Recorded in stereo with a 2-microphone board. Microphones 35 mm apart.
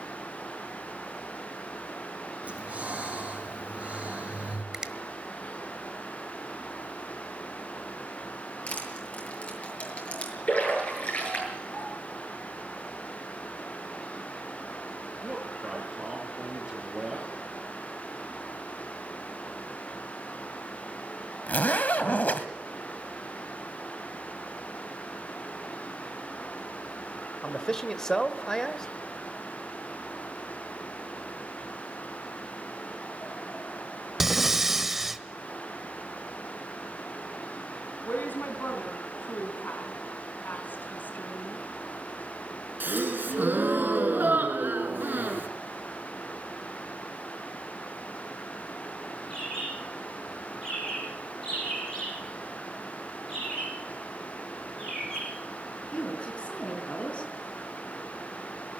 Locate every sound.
2.4 s breathing: 45° right (ahead or behind), 4.5 m
4.7 s a finger snap: 25° right (ahead or behind), 1.2 m
8.7 s crushing: 45° left (ahead or behind), 7 m
10.5 s a splash: 50° left (ahead or behind), 7 m
15.2 s a man speaking: 10° right (ahead or behind), 6 m
21.5 s a zipper: 55° left (ahead or behind), 1.6 m
27.4 s a man speaking: 15° left (ahead or behind), 1.3 m
34.2 s breathing: 10° right (ahead or behind), 0.9 m
38.0 s a woman speaking: 70° left (ahead or behind), 3.5 m
42.8 s a gasp: 75° right (ahead or behind), 2.5 m
49.3 s a bird: 25° left (ahead or behind), 6 m
55.9 s a woman speaking: 35° left (ahead or behind), 5 m